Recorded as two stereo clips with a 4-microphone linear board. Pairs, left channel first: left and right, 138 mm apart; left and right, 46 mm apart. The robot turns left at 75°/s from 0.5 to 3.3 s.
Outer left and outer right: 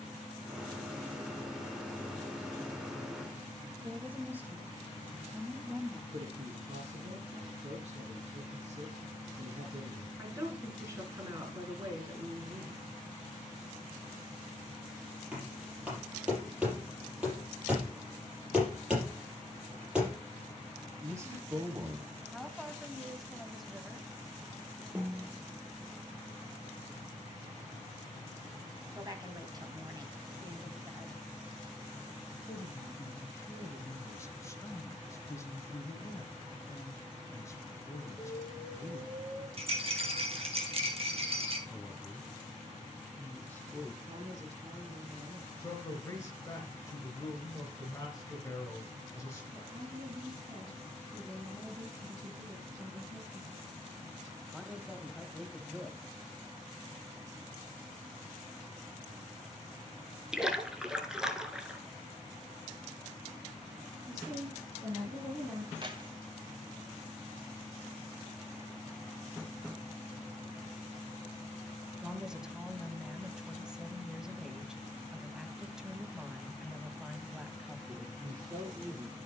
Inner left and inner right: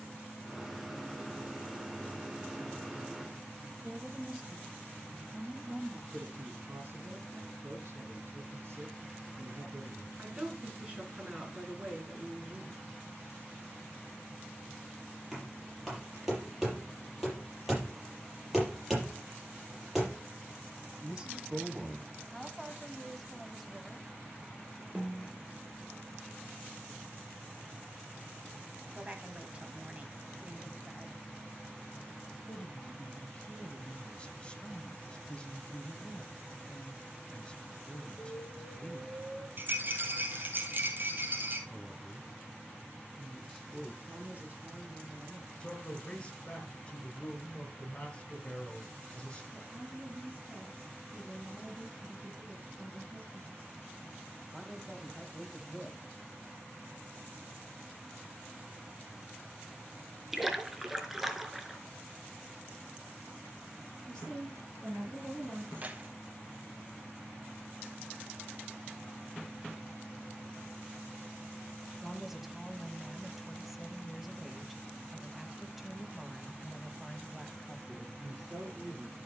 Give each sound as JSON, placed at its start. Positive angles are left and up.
{"t": 3.8, "sound": "a woman speaking", "side_deg": -15, "distance_m": 8.0}
{"t": 6.1, "sound": "a man speaking", "side_deg": -60, "distance_m": 2.0}
{"t": 10.2, "sound": "a woman speaking", "side_deg": -20, "distance_m": 3.5}
{"t": 15.3, "sound": "knocking", "side_deg": -5, "distance_m": 6.0}
{"t": 21.0, "sound": "a man speaking", "side_deg": -20, "distance_m": 1.0}
{"t": 22.3, "sound": "a woman speaking", "side_deg": 0, "distance_m": 1.2}
{"t": 24.9, "sound": "a snare drum", "side_deg": -10, "distance_m": 1.5}
{"t": 28.9, "sound": "a woman speaking", "side_deg": -30, "distance_m": 1.4}
{"t": 32.5, "sound": "a woman speaking", "side_deg": 25, "distance_m": 1.0}
{"t": 38.2, "sound": "an explosion", "side_deg": -20, "distance_m": 4.0}
{"t": 39.6, "sound": "a rattle", "side_deg": -45, "distance_m": 1.6}
{"t": 41.7, "sound": "a man speaking", "side_deg": 15, "distance_m": 1.8}
{"t": 44.0, "sound": "a woman speaking", "side_deg": -30, "distance_m": 4.0}
{"t": 45.6, "sound": "a man speaking", "side_deg": 20, "distance_m": 3.5}
{"t": 49.5, "sound": "a woman speaking", "side_deg": -40, "distance_m": 4.5}
{"t": 54.5, "sound": "a man speaking", "side_deg": 0, "distance_m": 1.0}
{"t": 60.3, "sound": "a splash", "side_deg": -5, "distance_m": 0.9}
{"t": 64.1, "sound": "a woman speaking", "side_deg": 0, "distance_m": 5.0}
{"t": 65.8, "sound": "keys jangling", "side_deg": -35, "distance_m": 1.0}
{"t": 72.0, "sound": "a woman speaking", "side_deg": -5, "distance_m": 1.1}
{"t": 77.9, "sound": "a man speaking", "side_deg": -30, "distance_m": 8.5}